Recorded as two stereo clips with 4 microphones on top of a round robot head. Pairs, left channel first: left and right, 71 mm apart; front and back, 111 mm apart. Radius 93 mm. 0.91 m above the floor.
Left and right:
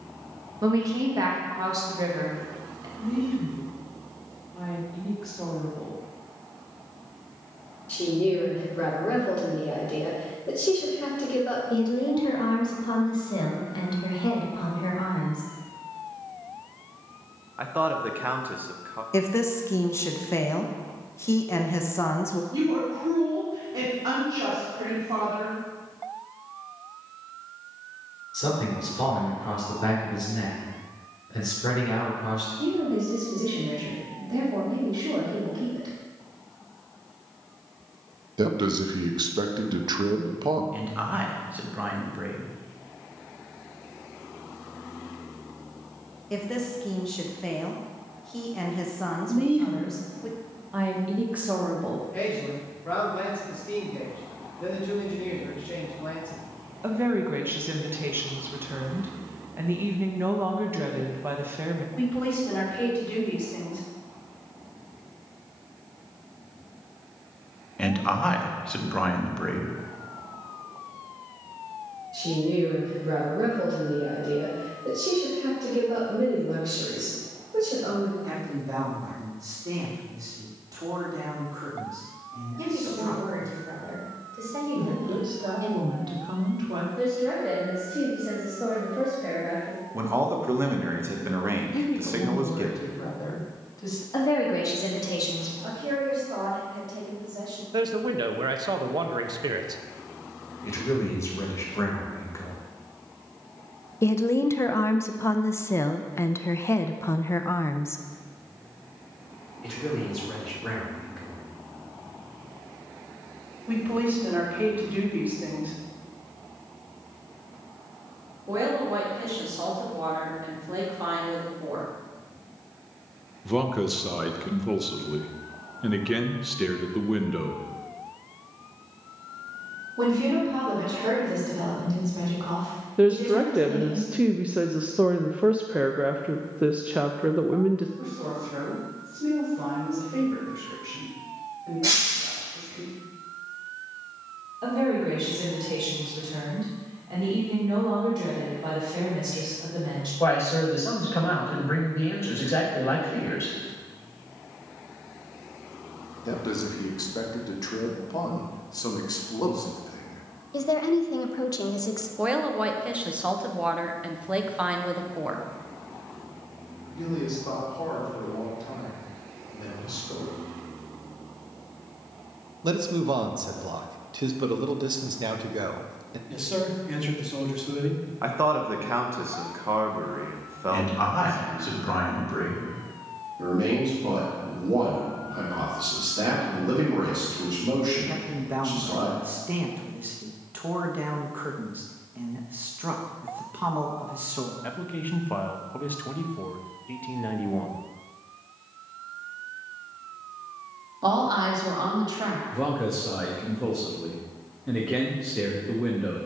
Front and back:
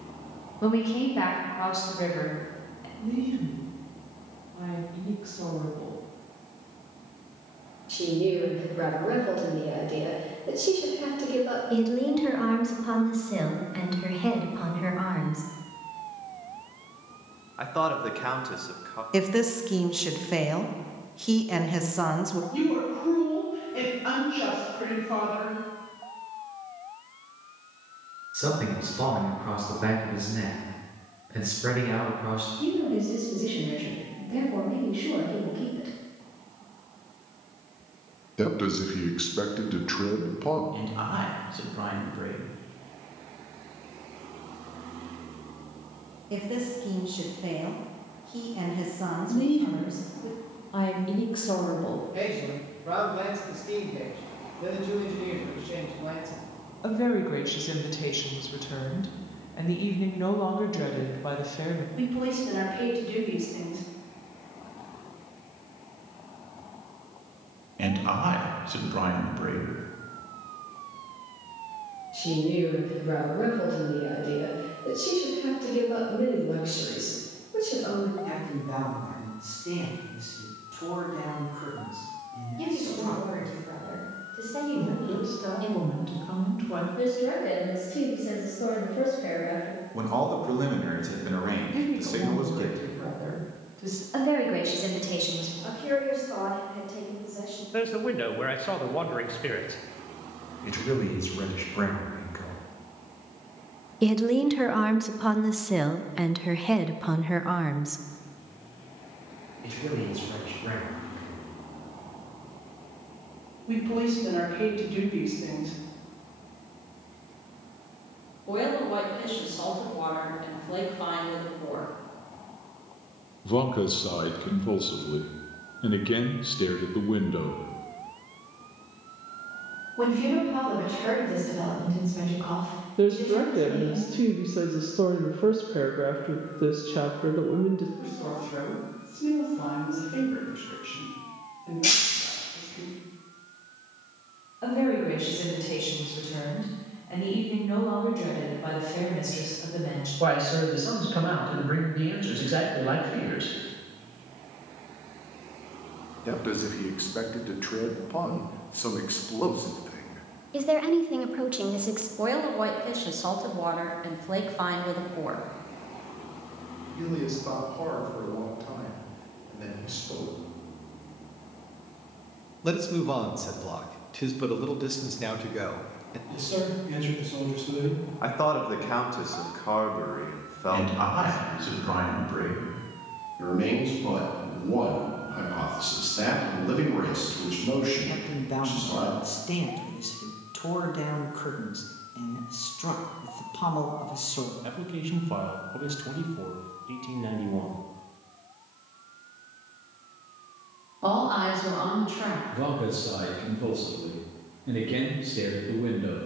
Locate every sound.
0.6 s a woman speaking: 60° right, 1.5 m
3.0 s a woman speaking: 175° left, 1.6 m
7.9 s a woman speaking: 155° left, 3.5 m
11.7 s a woman speaking: 85° left, 1.5 m
17.6 s a man speaking: 105° right, 0.8 m
19.1 s a woman speaking: 95° left, 0.8 m
22.5 s a woman speaking: 95° right, 2.0 m
28.3 s a man speaking: 105° left, 3.5 m
32.6 s a woman speaking: 100° right, 2.5 m
38.4 s a man speaking: 85° right, 0.7 m
40.7 s a man speaking: 150° right, 1.5 m
46.3 s a woman speaking: 170° left, 1.0 m
49.3 s a woman speaking: 25° right, 1.2 m
52.1 s a man speaking: 160° left, 2 m
56.8 s a woman speaking: 45° right, 0.9 m
62.0 s a woman speaking: 155° left, 3.5 m
67.8 s a man speaking: 170° left, 1.2 m
72.1 s a woman speaking: 50° right, 3.5 m
78.2 s a man speaking: 115° right, 2 m
82.6 s a woman speaking: 130° right, 2 m
84.7 s a woman speaking: 90° right, 1.7 m
87.0 s a woman speaking: straight ahead, 1.3 m
89.9 s a man speaking: 130° right, 1.2 m
91.7 s a woman speaking: 120° left, 1.8 m
94.1 s a woman speaking: 120° left, 2 m
95.6 s a woman speaking: 90° right, 2 m
97.7 s a man speaking: 80° right, 0.6 m
100.6 s a man speaking: 60° left, 1.3 m
104.0 s a woman speaking: 90° left, 0.5 m
109.6 s a man speaking: 165° left, 2 m
113.7 s a woman speaking: 155° right, 2 m
118.5 s a woman speaking: 40° right, 1.9 m
123.5 s a man speaking: straight ahead, 0.5 m
130.0 s a woman speaking: 105° right, 2.5 m
133.0 s a woman speaking: 160° right, 0.5 m
138.0 s a woman speaking: 45° right, 3 m
141.8 s breaking glass: 30° right, 2.5 m
144.6 s a woman speaking: 70° right, 2.5 m
150.2 s a man speaking: 145° left, 3 m
156.2 s a man speaking: 70° left, 1.0 m
160.5 s a woman speaking: 100° left, 0.7 m
162.2 s a woman speaking: 150° right, 1.0 m
166.8 s a man speaking: 120° left, 3 m
172.6 s a man speaking: 90° right, 0.6 m
176.3 s a man speaking: 170° right, 1.9 m
178.2 s a man speaking: 55° right, 0.9 m
180.7 s a man speaking: 135° left, 2.5 m
183.4 s a man speaking: 90° right, 2.5 m
188.1 s a man speaking: 25° right, 0.7 m
194.6 s a man speaking: 155° left, 0.9 m
201.0 s a woman speaking: 115° right, 1.4 m
202.5 s a man speaking: straight behind, 1.1 m